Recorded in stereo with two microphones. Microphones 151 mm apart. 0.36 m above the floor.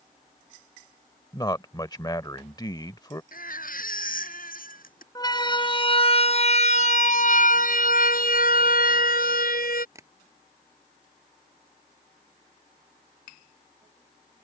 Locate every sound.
1.3 s a man speaking: 25° left (ahead or behind)
3.3 s a baby crying: 70° left (ahead or behind)
5.2 s a siren: 25° left (ahead or behind); by 9.8 s 75° left (ahead or behind)
9.9 s tapping: 20° right (ahead or behind)